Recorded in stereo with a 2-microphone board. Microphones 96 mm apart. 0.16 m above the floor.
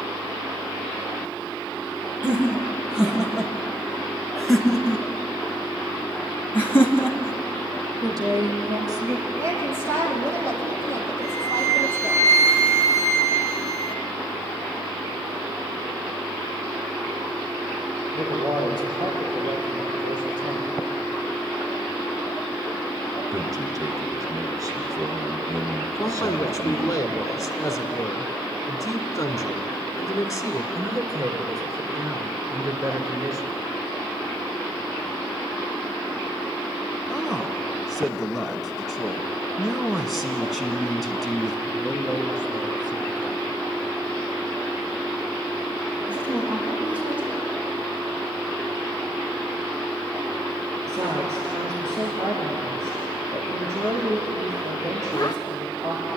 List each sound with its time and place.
2.2 s laughter: 10° right (ahead or behind), 4 m; by 7.4 s 30° left (ahead or behind), 1.9 m
8.0 s a woman speaking: 45° right (ahead or behind), 3 m
9.4 s a woman speaking: 30° right (ahead or behind), 5 m
11.2 s a flute: 40° right (ahead or behind), 1.3 m
18.1 s a man speaking: 50° right (ahead or behind), 9 m
23.3 s a man speaking: 40° right (ahead or behind), 2.5 m
26.0 s a man speaking: 35° left (ahead or behind), 1.8 m
30.7 s a man speaking: 40° right (ahead or behind), 2 m
37.1 s a man speaking: centre (ahead or behind), 1.2 m
41.7 s a man speaking: 50° right (ahead or behind), 3 m
46.1 s a woman speaking: 15° right (ahead or behind), 9 m
50.9 s a woman speaking: 30° right (ahead or behind), 3.5 m
55.1 s a child speaking: 45° left (ahead or behind), 1.6 m